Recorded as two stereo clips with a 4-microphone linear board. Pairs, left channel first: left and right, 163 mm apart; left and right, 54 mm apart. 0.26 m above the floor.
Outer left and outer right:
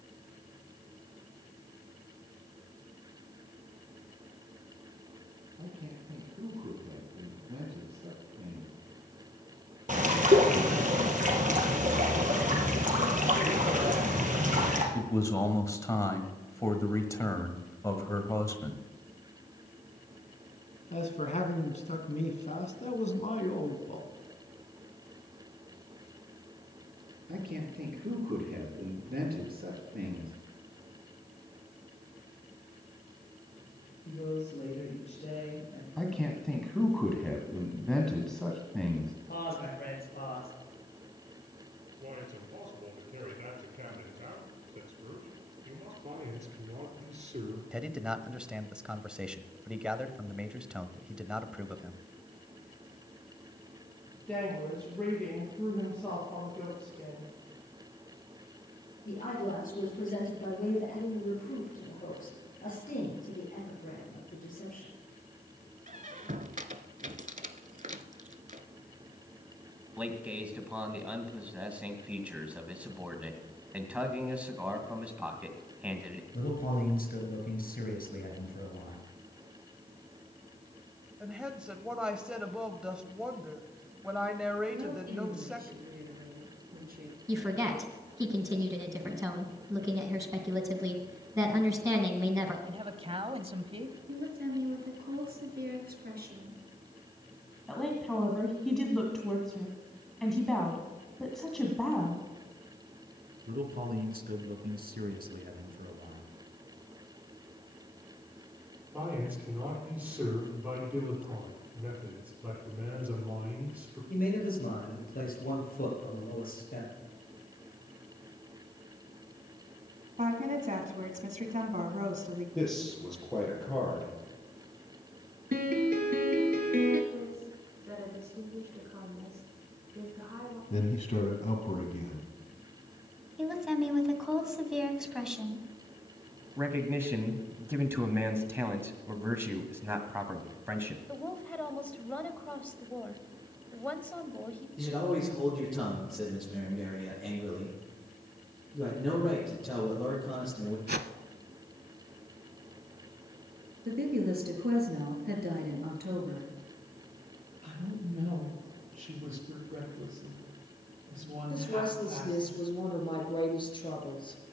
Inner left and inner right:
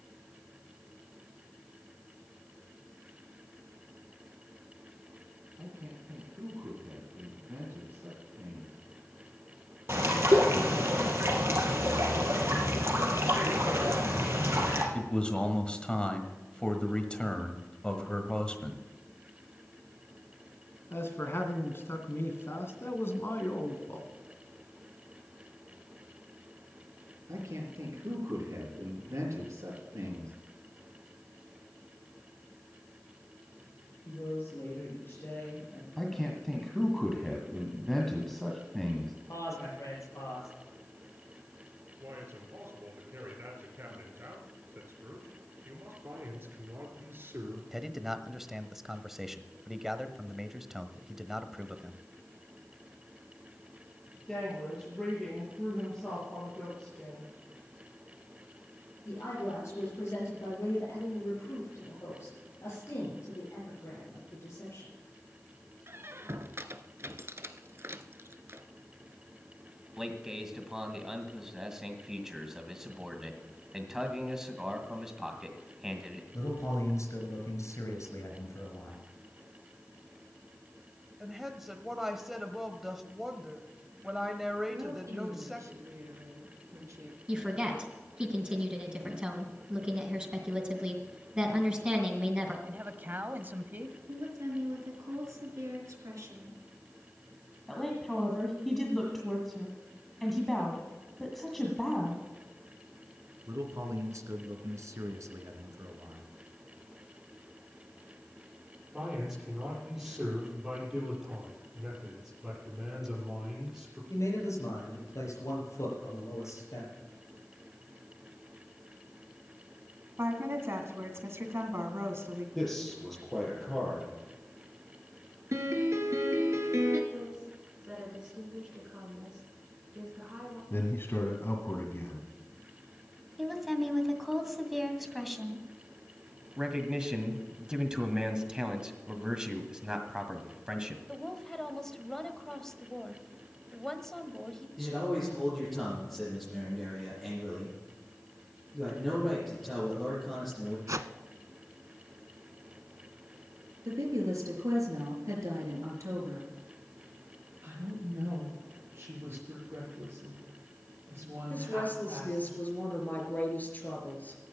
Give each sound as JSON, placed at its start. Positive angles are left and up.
{"t": 5.6, "sound": "a man speaking", "side_deg": -40, "distance_m": 2.5}
{"t": 9.9, "sound": "a bird", "side_deg": -55, "distance_m": 3.0}
{"t": 14.9, "sound": "a man speaking", "side_deg": 20, "distance_m": 1.5}
{"t": 20.9, "sound": "a man speaking", "side_deg": 45, "distance_m": 2.0}
{"t": 27.3, "sound": "a man speaking", "side_deg": -70, "distance_m": 4.5}
{"t": 34.0, "sound": "a woman speaking", "side_deg": 40, "distance_m": 5.0}
{"t": 36.0, "sound": "a man speaking", "side_deg": 5, "distance_m": 1.6}
{"t": 39.3, "sound": "a man speaking", "side_deg": 70, "distance_m": 7.5}
{"t": 42.0, "sound": "a man speaking", "side_deg": -45, "distance_m": 4.0}
{"t": 46.0, "sound": "a man speaking", "side_deg": -45, "distance_m": 3.5}
{"t": 47.7, "sound": "a man speaking", "side_deg": -5, "distance_m": 1.0}
{"t": 54.3, "sound": "a woman speaking", "side_deg": 10, "distance_m": 6.5}
{"t": 59.0, "sound": "a woman speaking", "side_deg": 55, "distance_m": 6.5}
{"t": 65.9, "sound": "a squeak", "side_deg": -50, "distance_m": 0.7}
{"t": 70.0, "sound": "a man speaking", "side_deg": -10, "distance_m": 2.0}
{"t": 76.3, "sound": "a man speaking", "side_deg": 65, "distance_m": 4.0}
{"t": 81.2, "sound": "a woman speaking", "side_deg": -5, "distance_m": 0.9}
{"t": 84.7, "sound": "a woman speaking", "side_deg": -65, "distance_m": 4.0}
{"t": 87.3, "sound": "a woman speaking", "side_deg": -20, "distance_m": 2.0}
{"t": 92.6, "sound": "a man speaking", "side_deg": -35, "distance_m": 1.1}
{"t": 94.1, "sound": "a woman speaking", "side_deg": -70, "distance_m": 4.5}
{"t": 97.7, "sound": "a woman speaking", "side_deg": 5, "distance_m": 2.0}
{"t": 103.5, "sound": "a man speaking", "side_deg": -70, "distance_m": 2.5}
{"t": 108.9, "sound": "a man speaking", "side_deg": -10, "distance_m": 6.5}
{"t": 114.1, "sound": "a man speaking", "side_deg": 65, "distance_m": 6.0}
{"t": 120.2, "sound": "a woman speaking", "side_deg": -50, "distance_m": 2.0}
{"t": 122.5, "sound": "a man speaking", "side_deg": 5, "distance_m": 6.0}
{"t": 125.5, "sound": "a piano", "side_deg": -65, "distance_m": 2.0}
{"t": 127.1, "sound": "a woman speaking", "side_deg": -15, "distance_m": 3.0}
{"t": 130.7, "sound": "a man speaking", "side_deg": 50, "distance_m": 1.6}
{"t": 133.4, "sound": "a woman speaking", "side_deg": -5, "distance_m": 2.0}
{"t": 136.6, "sound": "a man speaking", "side_deg": -15, "distance_m": 1.5}
{"t": 141.1, "sound": "a woman speaking", "side_deg": 10, "distance_m": 1.1}
{"t": 144.8, "sound": "a man speaking", "side_deg": 5, "distance_m": 5.5}
{"t": 150.9, "sound": "a whoosh", "side_deg": -80, "distance_m": 0.7}
{"t": 153.8, "sound": "a woman speaking", "side_deg": -75, "distance_m": 4.5}
{"t": 157.6, "sound": "a woman speaking", "side_deg": -50, "distance_m": 6.0}
{"t": 161.5, "sound": "a woman speaking", "side_deg": 30, "distance_m": 4.0}